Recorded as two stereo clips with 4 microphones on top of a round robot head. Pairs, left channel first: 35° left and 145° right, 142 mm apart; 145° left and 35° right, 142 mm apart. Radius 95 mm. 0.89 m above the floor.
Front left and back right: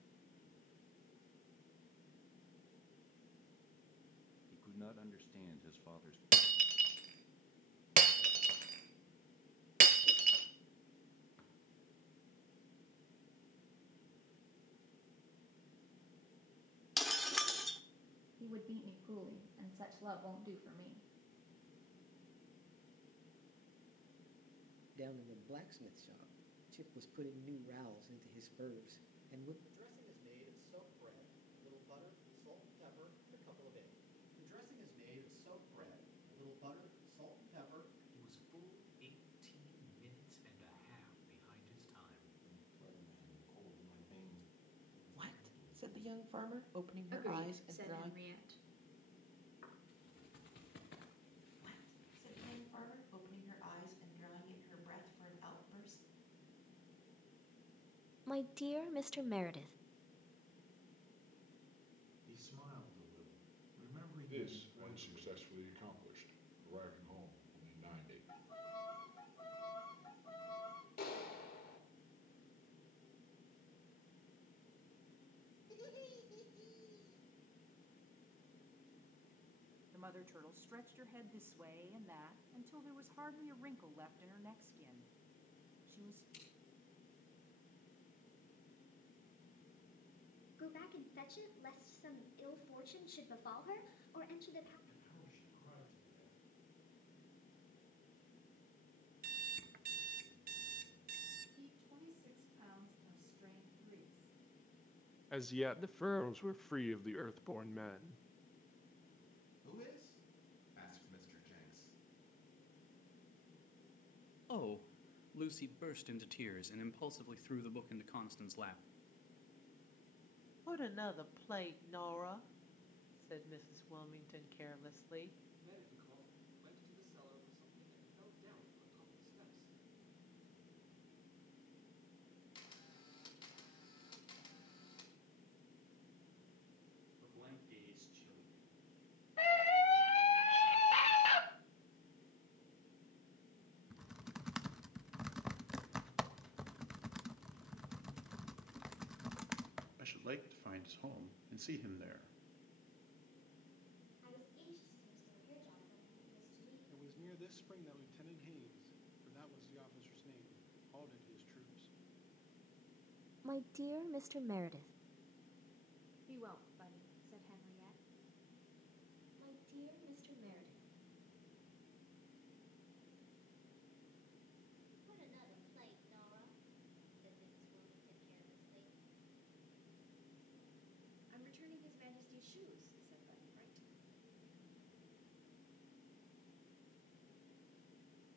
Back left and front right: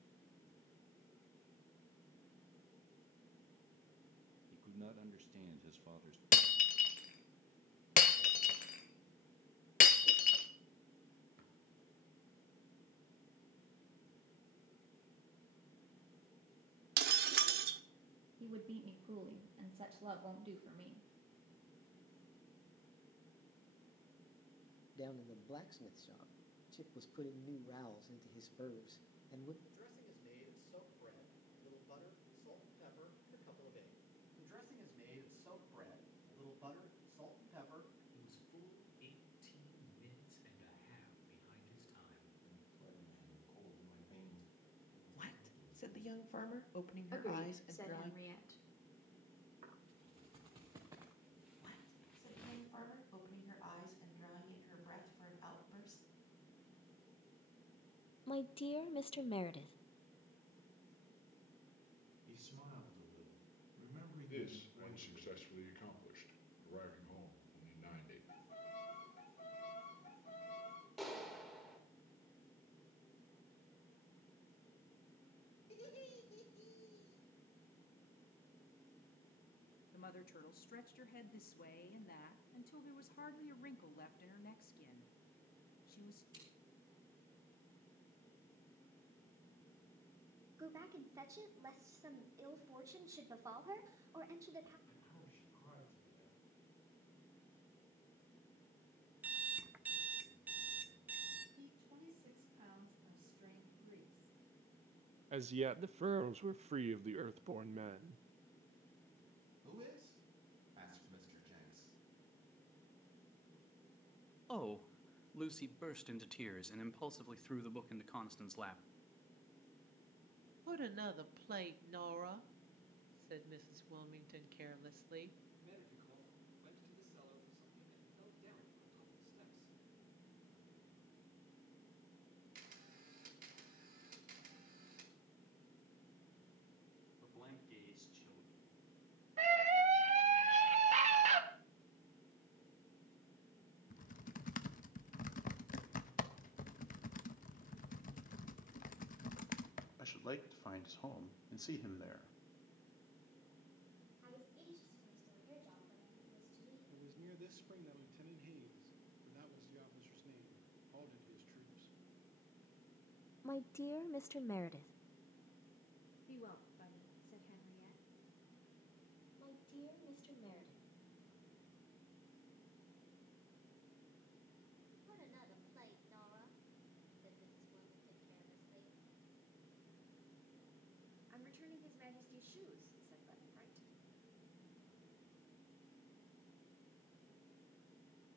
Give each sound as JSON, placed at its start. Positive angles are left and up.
{"t": 4.5, "sound": "a man speaking", "azimuth_deg": -40, "distance_m": 0.8}
{"t": 6.3, "sound": "breaking glass", "azimuth_deg": 180, "distance_m": 1.2}
{"t": 11.4, "sound": "tapping", "azimuth_deg": -45, "distance_m": 4.0}
{"t": 17.0, "sound": "breaking glass", "azimuth_deg": -55, "distance_m": 0.8}
{"t": 18.4, "sound": "a woman speaking", "azimuth_deg": -80, "distance_m": 2.0}
{"t": 24.9, "sound": "a man speaking", "azimuth_deg": -155, "distance_m": 1.4}
{"t": 29.6, "sound": "a man speaking", "azimuth_deg": 175, "distance_m": 3.5}
{"t": 34.4, "sound": "a man speaking", "azimuth_deg": -115, "distance_m": 6.0}
{"t": 38.1, "sound": "a man speaking", "azimuth_deg": 130, "distance_m": 4.0}
{"t": 42.4, "sound": "a man speaking", "azimuth_deg": 85, "distance_m": 5.5}
{"t": 45.1, "sound": "a woman speaking", "azimuth_deg": 165, "distance_m": 1.7}
{"t": 47.1, "sound": "a woman speaking", "azimuth_deg": -145, "distance_m": 2.5}
{"t": 49.6, "sound": "footsteps", "azimuth_deg": 5, "distance_m": 4.5}
{"t": 51.6, "sound": "a woman speaking", "azimuth_deg": 80, "distance_m": 7.5}
{"t": 58.3, "sound": "a woman speaking", "azimuth_deg": 130, "distance_m": 0.9}
{"t": 62.3, "sound": "a man speaking", "azimuth_deg": -80, "distance_m": 7.0}
{"t": 64.3, "sound": "a man speaking", "azimuth_deg": 170, "distance_m": 3.5}
{"t": 68.3, "sound": "a violin", "azimuth_deg": 100, "distance_m": 1.3}
{"t": 71.0, "sound": "a clap", "azimuth_deg": 55, "distance_m": 3.0}
{"t": 75.7, "sound": "laughter", "azimuth_deg": 100, "distance_m": 3.5}
{"t": 79.9, "sound": "a woman speaking", "azimuth_deg": 140, "distance_m": 1.3}
{"t": 86.3, "sound": "scissors", "azimuth_deg": 25, "distance_m": 8.5}
{"t": 90.6, "sound": "a woman speaking", "azimuth_deg": 30, "distance_m": 2.5}
{"t": 94.9, "sound": "a man speaking", "azimuth_deg": 70, "distance_m": 8.5}
{"t": 99.2, "sound": "an alarm clock", "azimuth_deg": -115, "distance_m": 0.9}
{"t": 101.6, "sound": "a woman speaking", "azimuth_deg": -90, "distance_m": 5.0}
{"t": 105.3, "sound": "a woman speaking", "azimuth_deg": -50, "distance_m": 0.5}
{"t": 109.6, "sound": "a man speaking", "azimuth_deg": 20, "distance_m": 4.5}
{"t": 114.5, "sound": "a man speaking", "azimuth_deg": 60, "distance_m": 0.8}
{"t": 120.7, "sound": "a woman speaking", "azimuth_deg": -40, "distance_m": 1.1}
{"t": 125.6, "sound": "a man speaking", "azimuth_deg": -80, "distance_m": 8.0}
{"t": 132.6, "sound": "a camera shutter", "azimuth_deg": -20, "distance_m": 3.0}
{"t": 137.2, "sound": "a man speaking", "azimuth_deg": -130, "distance_m": 9.0}
{"t": 139.4, "sound": "a scream", "azimuth_deg": -5, "distance_m": 1.9}
{"t": 143.9, "sound": "typing on a keyboard", "azimuth_deg": 130, "distance_m": 0.7}
{"t": 150.0, "sound": "a man speaking", "azimuth_deg": -150, "distance_m": 1.5}
{"t": 154.2, "sound": "a woman speaking", "azimuth_deg": 40, "distance_m": 5.0}
{"t": 156.9, "sound": "a man speaking", "azimuth_deg": -50, "distance_m": 1.8}
{"t": 163.4, "sound": "a woman speaking", "azimuth_deg": -175, "distance_m": 0.5}
{"t": 166.3, "sound": "a woman speaking", "azimuth_deg": 135, "distance_m": 1.3}
{"t": 169.4, "sound": "a woman speaking", "azimuth_deg": -160, "distance_m": 4.0}
{"t": 175.1, "sound": "a woman speaking", "azimuth_deg": -105, "distance_m": 4.5}
{"t": 181.3, "sound": "a woman speaking", "azimuth_deg": -110, "distance_m": 3.0}